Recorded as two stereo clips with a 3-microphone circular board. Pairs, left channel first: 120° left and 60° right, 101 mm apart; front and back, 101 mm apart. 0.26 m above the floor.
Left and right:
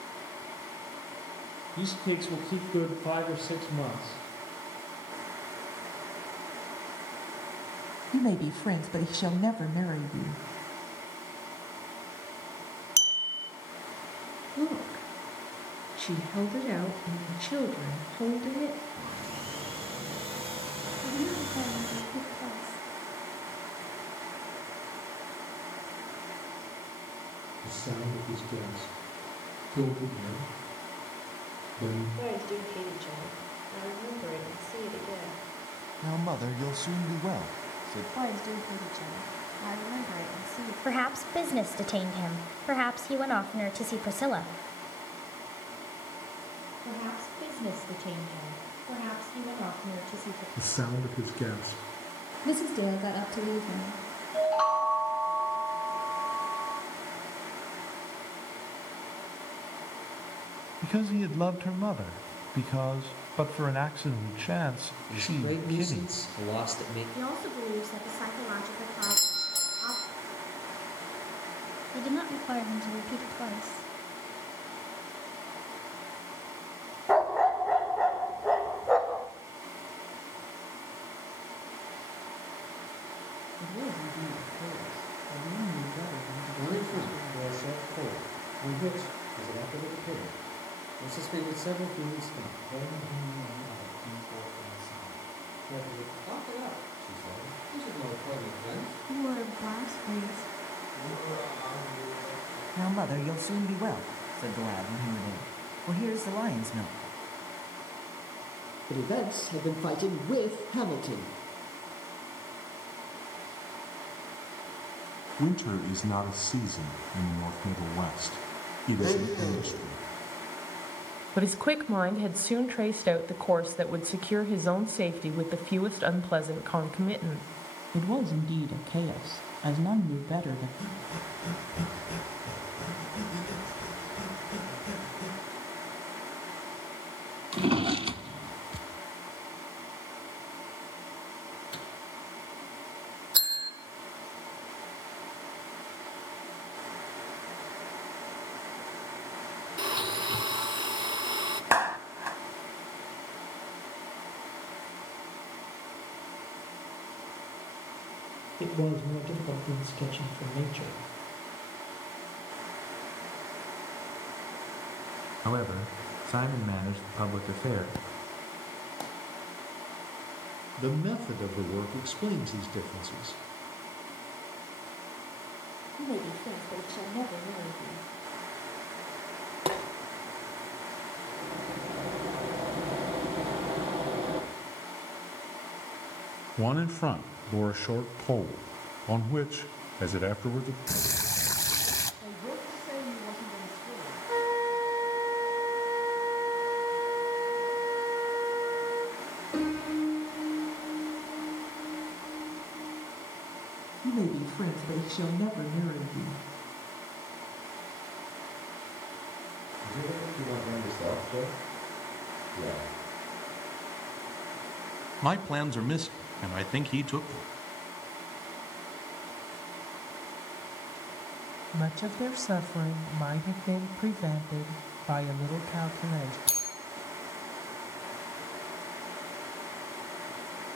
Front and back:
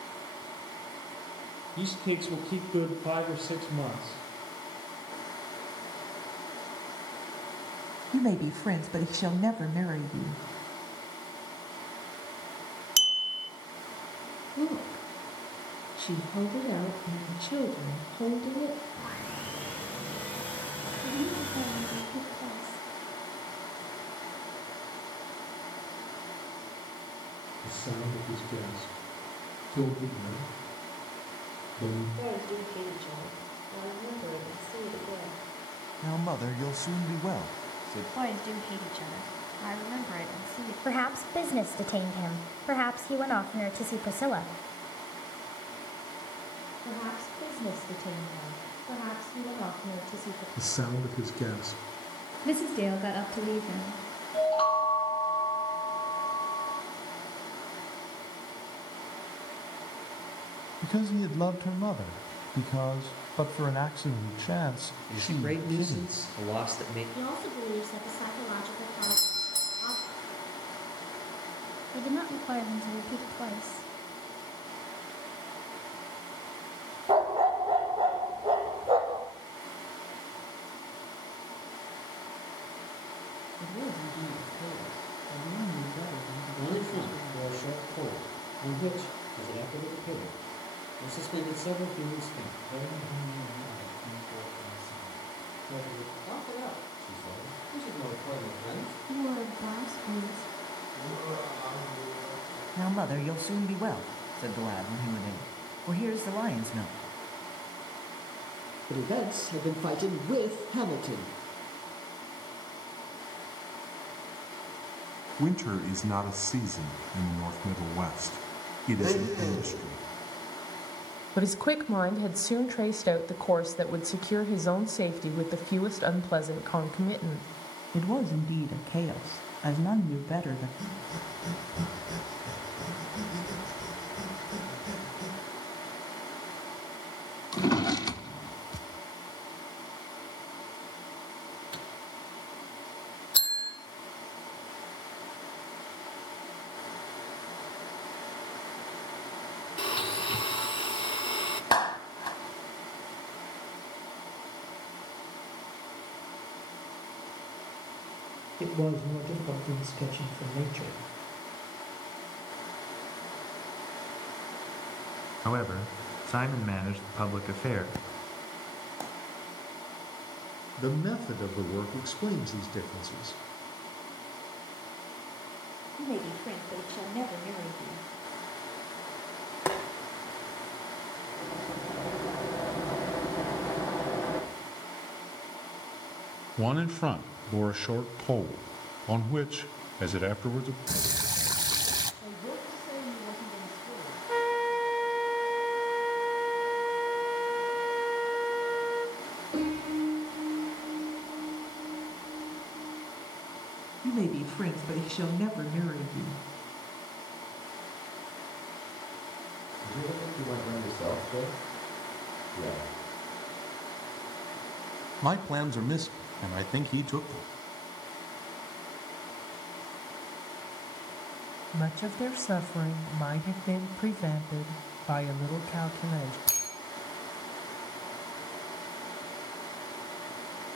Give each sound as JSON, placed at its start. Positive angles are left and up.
{"t": 1.8, "sound": "a man speaking", "azimuth_deg": 160, "distance_m": 4.0}
{"t": 8.1, "sound": "a woman speaking", "azimuth_deg": 140, "distance_m": 1.3}
{"t": 13.0, "sound": "a clink", "azimuth_deg": 95, "distance_m": 0.7}
{"t": 14.6, "sound": "a woman speaking", "azimuth_deg": 40, "distance_m": 4.0}
{"t": 19.0, "sound": "sawing", "azimuth_deg": -70, "distance_m": 3.5}
{"t": 21.0, "sound": "a woman speaking", "azimuth_deg": -170, "distance_m": 6.5}
{"t": 27.6, "sound": "a man speaking", "azimuth_deg": -30, "distance_m": 8.5}
{"t": 32.2, "sound": "a woman speaking", "azimuth_deg": -155, "distance_m": 6.5}
{"t": 36.0, "sound": "a man speaking", "azimuth_deg": -45, "distance_m": 1.3}
{"t": 38.1, "sound": "a woman speaking", "azimuth_deg": -105, "distance_m": 2.0}
{"t": 40.9, "sound": "a woman speaking", "azimuth_deg": 35, "distance_m": 1.3}
{"t": 46.9, "sound": "a woman speaking", "azimuth_deg": -50, "distance_m": 8.0}
{"t": 50.6, "sound": "a man speaking", "azimuth_deg": 55, "distance_m": 3.0}
{"t": 52.5, "sound": "a woman speaking", "azimuth_deg": 75, "distance_m": 4.5}
{"t": 54.3, "sound": "a chime", "azimuth_deg": 20, "distance_m": 2.5}
{"t": 60.8, "sound": "a man speaking", "azimuth_deg": 15, "distance_m": 1.3}
{"t": 65.1, "sound": "a man speaking", "azimuth_deg": 105, "distance_m": 4.5}
{"t": 67.2, "sound": "a woman speaking", "azimuth_deg": -10, "distance_m": 4.0}
{"t": 69.0, "sound": "a doorbell", "azimuth_deg": -145, "distance_m": 3.5}
{"t": 71.9, "sound": "a woman speaking", "azimuth_deg": -130, "distance_m": 1.5}
{"t": 77.1, "sound": "a dog barking", "azimuth_deg": -150, "distance_m": 3.5}
{"t": 83.6, "sound": "a woman speaking", "azimuth_deg": -15, "distance_m": 4.0}
{"t": 86.6, "sound": "a man speaking", "azimuth_deg": -5, "distance_m": 6.0}
{"t": 92.7, "sound": "a man speaking", "azimuth_deg": 165, "distance_m": 8.0}
{"t": 96.3, "sound": "a man speaking", "azimuth_deg": -30, "distance_m": 10.0}
{"t": 99.1, "sound": "a woman speaking", "azimuth_deg": -140, "distance_m": 3.0}
{"t": 101.0, "sound": "laughter", "azimuth_deg": 145, "distance_m": 5.0}
{"t": 102.8, "sound": "a man speaking", "azimuth_deg": -110, "distance_m": 1.7}
{"t": 108.9, "sound": "a man speaking", "azimuth_deg": 155, "distance_m": 3.5}
{"t": 115.4, "sound": "a man speaking", "azimuth_deg": 120, "distance_m": 2.5}
{"t": 119.0, "sound": "a blender", "azimuth_deg": 145, "distance_m": 2.0}
{"t": 121.4, "sound": "a woman speaking", "azimuth_deg": 0, "distance_m": 1.2}
{"t": 127.9, "sound": "a woman speaking", "azimuth_deg": -50, "distance_m": 1.9}
{"t": 130.8, "sound": "breathing", "azimuth_deg": 135, "distance_m": 5.0}
{"t": 137.5, "sound": "a drawer", "azimuth_deg": -45, "distance_m": 0.8}
{"t": 141.7, "sound": "a microwave", "azimuth_deg": 150, "distance_m": 3.5}
{"t": 143.3, "sound": "a bell", "azimuth_deg": -20, "distance_m": 1.6}
{"t": 149.8, "sound": "a blender", "azimuth_deg": -25, "distance_m": 1.0}
{"t": 151.7, "sound": "a clap", "azimuth_deg": -5, "distance_m": 1.5}
{"t": 158.6, "sound": "a man speaking", "azimuth_deg": 115, "distance_m": 6.5}
{"t": 165.4, "sound": "a man speaking", "azimuth_deg": -80, "distance_m": 2.0}
{"t": 167.9, "sound": "an explosion", "azimuth_deg": 130, "distance_m": 0.8}
{"t": 170.8, "sound": "a man speaking", "azimuth_deg": -40, "distance_m": 3.0}
{"t": 176.0, "sound": "a woman speaking", "azimuth_deg": 80, "distance_m": 6.0}
{"t": 179.7, "sound": "boiling", "azimuth_deg": -65, "distance_m": 6.0}
{"t": 186.6, "sound": "a man speaking", "azimuth_deg": 110, "distance_m": 1.0}
{"t": 190.9, "sound": "a running tap", "azimuth_deg": 160, "distance_m": 0.9}
{"t": 192.2, "sound": "a woman speaking", "azimuth_deg": 20, "distance_m": 1.8}
{"t": 194.3, "sound": "a flute", "azimuth_deg": -90, "distance_m": 1.3}
{"t": 199.5, "sound": "a piano", "azimuth_deg": -160, "distance_m": 6.5}
{"t": 204.0, "sound": "a woman speaking", "azimuth_deg": 85, "distance_m": 3.0}
{"t": 209.8, "sound": "a man speaking", "azimuth_deg": -45, "distance_m": 8.0}
{"t": 215.2, "sound": "a man speaking", "azimuth_deg": -140, "distance_m": 1.4}
{"t": 221.7, "sound": "a woman speaking", "azimuth_deg": -45, "distance_m": 1.4}
{"t": 226.5, "sound": "a bell", "azimuth_deg": -55, "distance_m": 3.5}